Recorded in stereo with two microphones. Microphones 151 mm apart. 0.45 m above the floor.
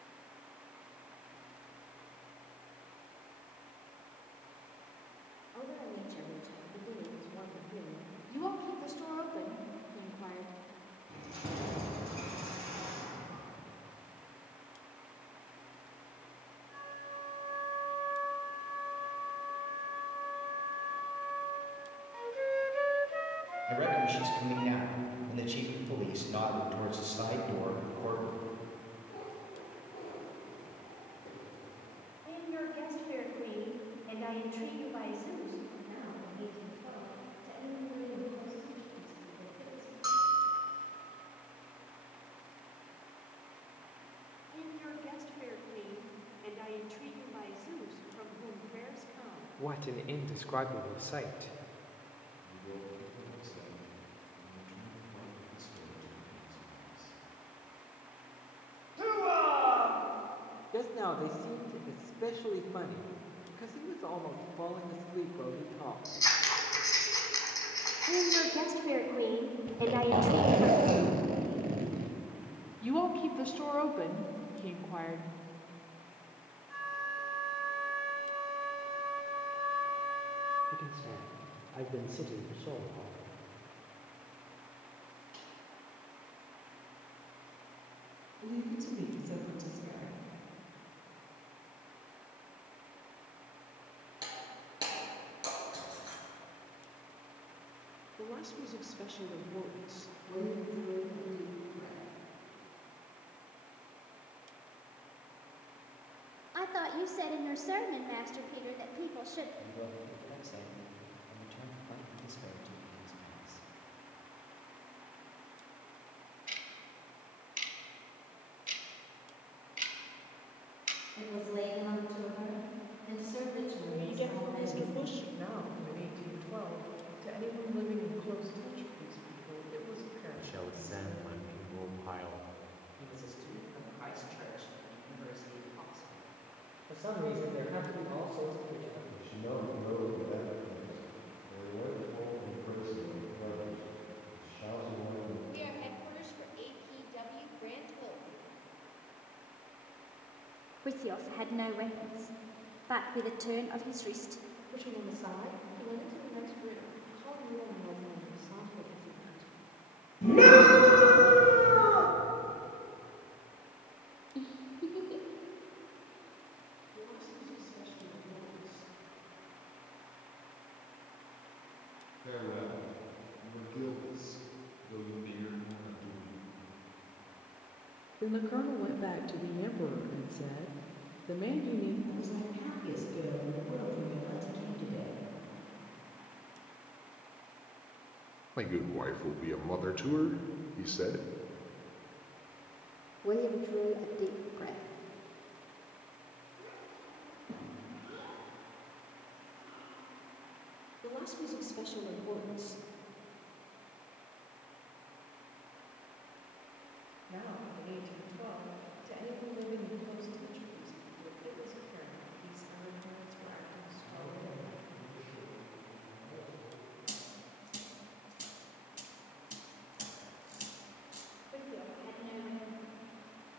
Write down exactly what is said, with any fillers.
Over at Cherrytown, the day was warm and clear. "You won't keep the store open?" he inquired. "I reckon she's coming now," and the chief of police nodded towards the side door of the courtroom. "I am your guest, fair queen, and I entreat you by Zeus," now in eighteen twelve, to enter the room of postage and secret courtesy. "I am your guest, fair queen, and I entreat you by Zeus, from whom prayers come." What an indescribable sight! Just now they seemed especially funny, because he was almost falling asleep while he talked. "I am your guest, fair queen, and I entreat you." "You won't keep the store open?" he inquired. "I can stand. I've been sitting for so long." "Leave it to me," said Princess Mary. The last was of special importance. William drew a deep breath. "I thought you said in your sermon, Master Peter, that people should..." "You will forget what I've said and return to fight with the Skeleton King's armies." It was late in October, and Sir Richmond was you get from Mister Bush now, in eighteen twelve, to anyone living in close touch with these people, it was apparent. "Shall ascend my funeral pile." He was a student of Christ Church at the University of Oxford. For some reason, there had to be all sorts of rituals. You should know the code of etiquette. There are wonderful and personal brothers. Shouting one. "We are headquarters for A P W Grantville." Frithiof had no weapons, but with a turn of his wrist, pushing him aside, he went into the next room, calling the woman by the name of Sandra the secret. "No!" The last was of special importance. "Farewell. You were guiltless, though you appeared undoing." Then the colonel went back to the emperor and said, "The man you need..." "That was the happiest girl in the world when your letter came today." "My good wife will be a mother to her," he said. William drew a deep breath. The last was of special importance. Now, in eighteen twelve, to anyone living in close touch with these people, it was apparent that these elder parents were acting still today. Frithiof had no weapon,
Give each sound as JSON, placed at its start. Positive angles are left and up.
{"t": 5.5, "sound": "a woman speaking", "side_deg": 20, "distance_m": 1.5}
{"t": 8.3, "sound": "a woman speaking", "side_deg": 20, "distance_m": 1.3}
{"t": 11.1, "sound": "keys jangling", "side_deg": -40, "distance_m": 3.5}
{"t": 16.7, "sound": "a flute", "side_deg": 0, "distance_m": 5.5}
{"t": 22.1, "sound": "a flute", "side_deg": -5, "distance_m": 0.5}
{"t": 23.7, "sound": "a man speaking", "side_deg": -50, "distance_m": 1.8}
{"t": 29.1, "sound": "a cat meowing", "side_deg": 80, "distance_m": 4.5}
{"t": 32.2, "sound": "a woman speaking", "side_deg": 15, "distance_m": 2.5}
{"t": 35.9, "sound": "a woman speaking", "side_deg": -70, "distance_m": 2.5}
{"t": 40.0, "sound": "a bell", "side_deg": -25, "distance_m": 2.5}
{"t": 44.5, "sound": "a woman speaking", "side_deg": 0, "distance_m": 1.4}
{"t": 49.6, "sound": "a man speaking", "side_deg": 10, "distance_m": 0.7}
{"t": 52.4, "sound": "a man speaking", "side_deg": 65, "distance_m": 3.0}
{"t": 59.0, "sound": "a shout", "side_deg": -35, "distance_m": 1.7}
{"t": 60.7, "sound": "a man speaking", "side_deg": 20, "distance_m": 0.9}
{"t": 66.0, "sound": "scissors", "side_deg": 25, "distance_m": 1.8}
{"t": 68.1, "sound": "a woman speaking", "side_deg": -20, "distance_m": 1.1}
{"t": 69.7, "sound": "a zipper", "side_deg": -65, "distance_m": 0.7}
{"t": 72.8, "sound": "a woman speaking", "side_deg": 10, "distance_m": 0.9}
{"t": 76.7, "sound": "a flute", "side_deg": 0, "distance_m": 1.5}
{"t": 80.7, "sound": "a man speaking", "side_deg": -10, "distance_m": 0.9}
{"t": 85.3, "sound": "a snare drum", "side_deg": -75, "distance_m": 4.0}
{"t": 88.4, "sound": "a woman speaking", "side_deg": -65, "distance_m": 2.0}
{"t": 94.2, "sound": "breaking glass", "side_deg": -30, "distance_m": 4.0}
{"t": 98.2, "sound": "a woman speaking", "side_deg": 0, "distance_m": 0.8}
{"t": 100.3, "sound": "a woman speaking", "side_deg": 30, "distance_m": 3.5}
{"t": 106.5, "sound": "a woman speaking", "side_deg": -20, "distance_m": 0.7}
{"t": 109.6, "sound": "a man speaking", "side_deg": 50, "distance_m": 1.7}
{"t": 116.5, "sound": "ticking", "side_deg": -60, "distance_m": 1.1}
{"t": 121.2, "sound": "a woman speaking", "side_deg": 15, "distance_m": 5.0}
{"t": 123.9, "sound": "a woman speaking", "side_deg": 40, "distance_m": 1.3}
{"t": 125.4, "sound": "a woman speaking", "side_deg": -10, "distance_m": 1.6}
{"t": 130.4, "sound": "a man speaking", "side_deg": -15, "distance_m": 1.1}
{"t": 133.0, "sound": "a man speaking", "side_deg": -5, "distance_m": 4.5}
{"t": 136.9, "sound": "a man speaking", "side_deg": -50, "distance_m": 1.4}
{"t": 139.1, "sound": "a man speaking", "side_deg": 65, "distance_m": 1.9}
{"t": 145.5, "sound": "a woman speaking", "side_deg": 45, "distance_m": 1.3}
{"t": 150.8, "sound": "a woman speaking", "side_deg": -20, "distance_m": 0.7}
{"t": 154.7, "sound": "a woman speaking", "side_deg": -30, "distance_m": 1.7}
{"t": 160.2, "sound": "a scream", "side_deg": 60, "distance_m": 2.0}
{"t": 164.3, "sound": "a giggle", "side_deg": 30, "distance_m": 2.0}
{"t": 166.9, "sound": "a woman speaking", "side_deg": 35, "distance_m": 5.0}
{"t": 172.2, "sound": "a man speaking", "side_deg": 75, "distance_m": 3.5}
{"t": 178.2, "sound": "a woman speaking", "side_deg": 30, "distance_m": 0.9}
{"t": 182.1, "sound": "a man speaking", "side_deg": 45, "distance_m": 4.0}
{"t": 188.6, "sound": "a man speaking", "side_deg": 10, "distance_m": 0.7}
{"t": 193.2, "sound": "a woman speaking", "side_deg": 25, "distance_m": 0.8}
{"t": 196.6, "sound": "a child speaking", "side_deg": -30, "distance_m": 4.5}
{"t": 201.0, "sound": "a woman speaking", "side_deg": 35, "distance_m": 1.6}
{"t": 207.3, "sound": "a woman speaking", "side_deg": -65, "distance_m": 2.5}
{"t": 213.9, "sound": "a man speaking", "side_deg": 60, "distance_m": 4.0}
{"t": 217.1, "sound": "a dropped coin", "side_deg": -60, "distance_m": 1.6}
{"t": 221.5, "sound": "a woman speaking", "side_deg": 10, "distance_m": 1.8}